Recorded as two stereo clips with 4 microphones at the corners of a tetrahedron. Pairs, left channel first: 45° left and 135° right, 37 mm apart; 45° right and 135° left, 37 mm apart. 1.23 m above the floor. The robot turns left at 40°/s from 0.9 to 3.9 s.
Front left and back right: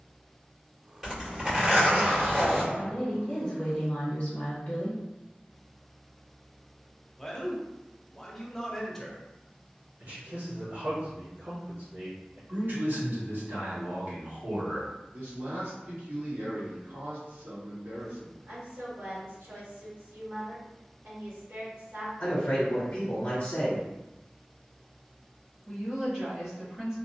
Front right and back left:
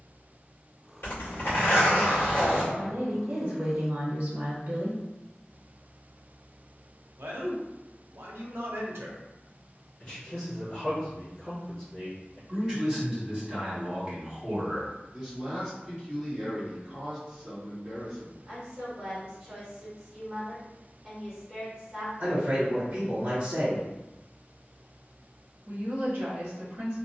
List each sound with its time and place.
1.0 s a zipper: 40° right, 1.9 m; by 2.6 s 105° right, 1.9 m
2.7 s a woman speaking: 140° left, 0.9 m; by 5.0 s 90° left, 0.9 m
7.2 s a man speaking: 125° left, 0.7 m
10.0 s a man speaking: 125° right, 1.0 m
12.5 s a man speaking: 155° right, 1.7 m
15.1 s a man speaking: 155° right, 1.6 m
18.5 s a woman speaking: 145° right, 1.6 m
22.2 s a man speaking: 90° left, 0.7 m
25.7 s a woman speaking: 160° left, 1.1 m